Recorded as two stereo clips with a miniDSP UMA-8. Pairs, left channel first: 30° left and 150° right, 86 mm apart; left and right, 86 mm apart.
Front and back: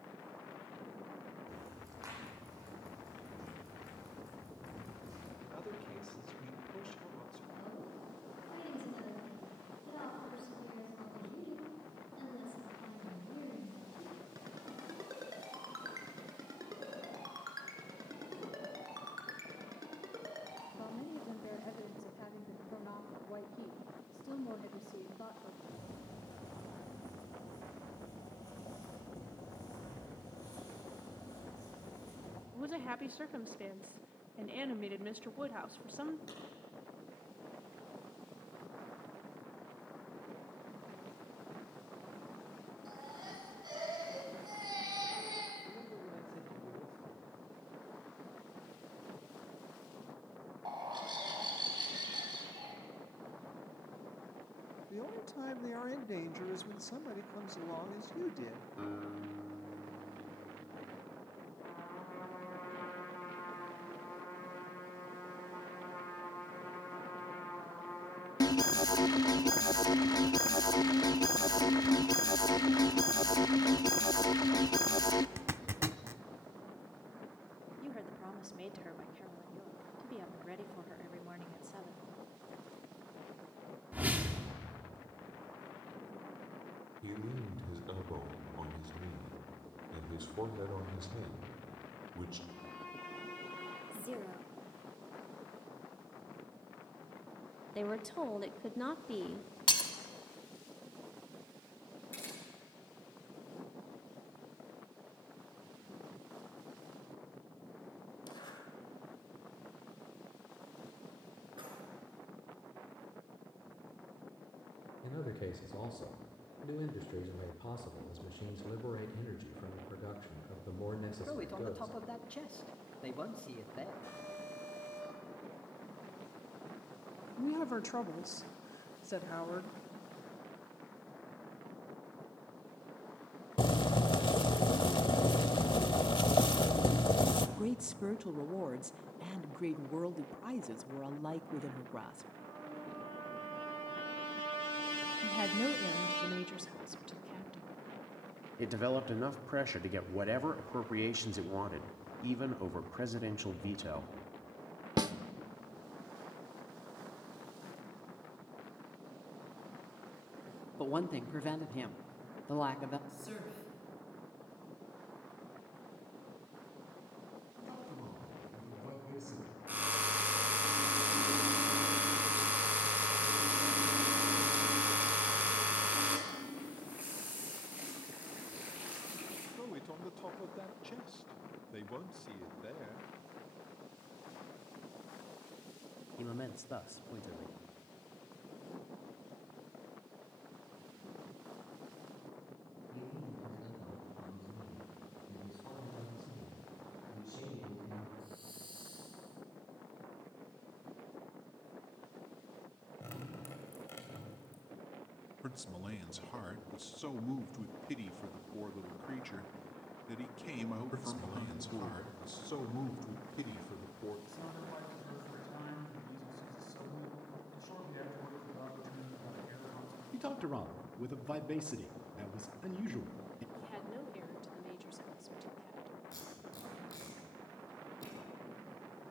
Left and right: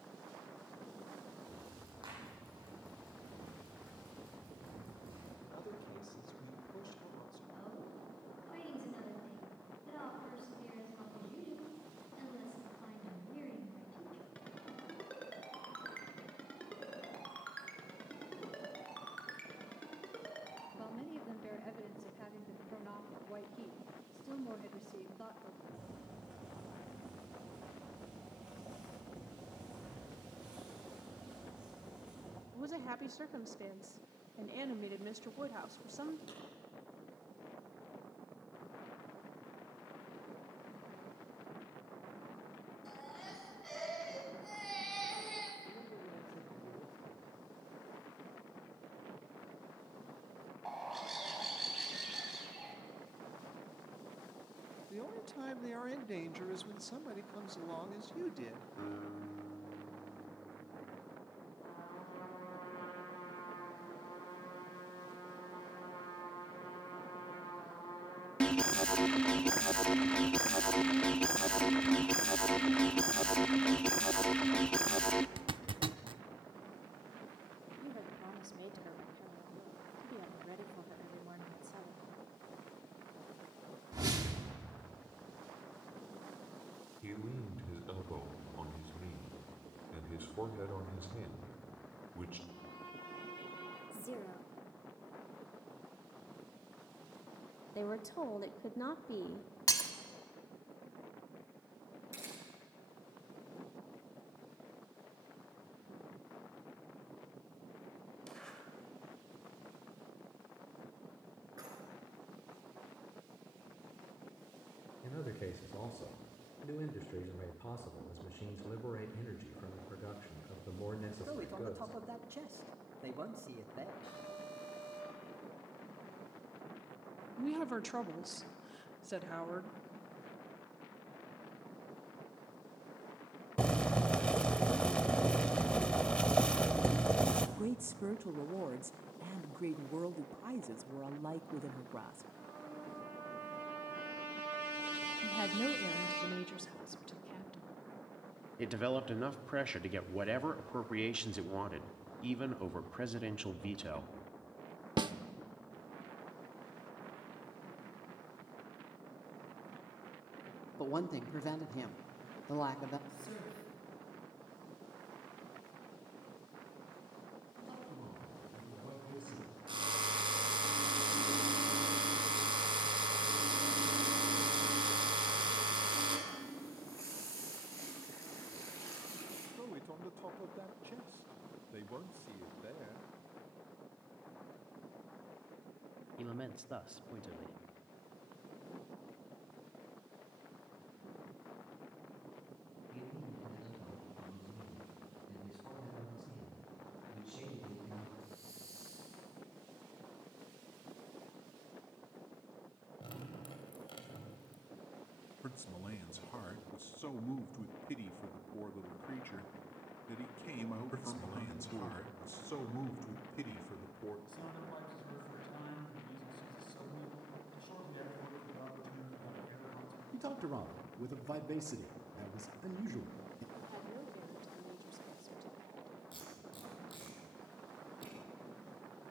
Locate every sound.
1.5 s ticking: 100° right, 9.5 m
5.4 s a man speaking: 110° left, 2.5 m
7.5 s a woman speaking: 15° left, 6.5 m
14.3 s a ringtone: 165° left, 3.5 m
20.8 s a woman speaking: 10° left, 1.3 m
25.7 s boiling: 10° right, 8.5 m
32.5 s a woman speaking: 85° right, 0.7 m
36.3 s a clap: 75° left, 8.5 m
42.9 s a baby crying: 175° left, 5.5 m
45.6 s a man speaking: 110° left, 1.9 m
50.6 s a bird: 175° right, 5 m
54.9 s a man speaking: 5° left, 0.7 m
58.8 s a guitar: 140° left, 3.5 m
61.6 s a trumpet: 100° left, 5.5 m
68.4 s an alarm: 15° left, 0.6 m
75.4 s a zipper: 90° right, 0.5 m
77.8 s a woman speaking: 70° right, 1.1 m
83.9 s a whoosh: 85° right, 1.6 m
87.0 s a man speaking: 155° right, 2 m
92.5 s a violin: 110° left, 5.5 m
93.9 s a woman speaking: 145° left, 1.1 m
97.8 s a woman speaking: 115° left, 0.9 m
99.7 s breaking glass: 45° left, 1.6 m
102.1 s a camera shutter: 35° right, 10 m
108.3 s a zipper: 10° left, 3 m
111.6 s keys jangling: 130° right, 5.5 m
115.0 s a man speaking: 40° left, 1.6 m
121.3 s a man speaking: 40° right, 1.2 m
124.0 s an alarm: 90° left, 8 m
127.4 s a woman speaking: straight ahead, 0.9 m
133.6 s boiling: 15° left, 0.9 m
137.6 s a woman speaking: 75° right, 0.6 m
142.3 s a trumpet: 155° right, 7 m
145.2 s a woman speaking: 150° left, 0.8 m
148.6 s a man speaking: 165° right, 0.9 m
155.0 s a snare drum: 110° right, 0.8 m
160.8 s a woman speaking: 90° left, 1.0 m
163.1 s a woman speaking: 125° left, 6 m
167.6 s a man speaking: 95° right, 6 m
169.7 s a drill: 80° right, 3 m
176.3 s a running tap: 140° left, 7 m
179.6 s a man speaking: 45° right, 0.7 m
186.2 s a man speaking: 20° right, 0.7 m
192.9 s a man speaking: 10° right, 5 m
198.2 s a hiss: 140° right, 4.5 m
203.0 s dripping: 90° left, 3 m
205.4 s a man speaking: 125° left, 1.0 m
210.9 s a man speaking: 40° left, 1.8 m
214.3 s a man speaking: 75° left, 4.5 m
220.1 s a man speaking: 80° right, 1.2 m
223.6 s a woman speaking: 60° right, 1.6 m
226.1 s tape being pulled: 75° left, 5 m